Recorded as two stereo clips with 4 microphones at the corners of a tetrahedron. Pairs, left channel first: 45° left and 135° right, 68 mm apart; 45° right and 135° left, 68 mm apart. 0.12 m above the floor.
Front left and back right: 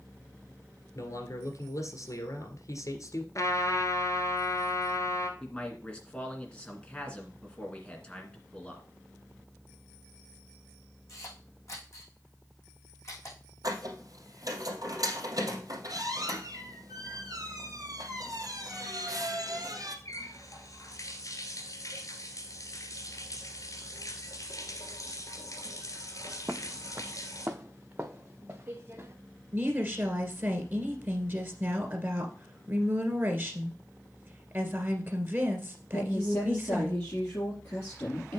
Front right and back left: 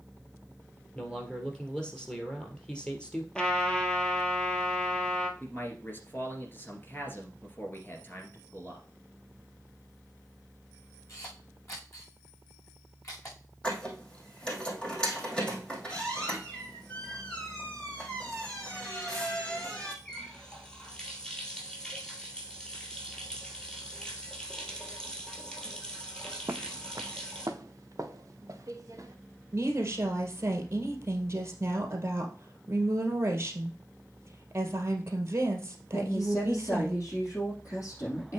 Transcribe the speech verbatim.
No longer looking listlessly around, he sate stupid. We might risk falling into some chasm before we had time to pull up. Neither shall I say anything just now about remuneration, as I am convinced that he, he will set aside his usual custom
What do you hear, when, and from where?
0.9 s a man speaking: 30° left, 1.9 m
3.4 s a trumpet: 30° left, 1.2 m
5.4 s a man speaking: 20° right, 2 m
11.1 s a camera shutter: 5° left, 4 m
13.6 s a squeak: 120° right, 2.5 m
20.1 s a running tap: 30° left, 1.9 m
26.5 s footsteps: 165° left, 0.6 m; by 29.1 s 175° left, 2.5 m
29.5 s a woman speaking: 175° left, 2.0 m
35.9 s a woman speaking: straight ahead, 4 m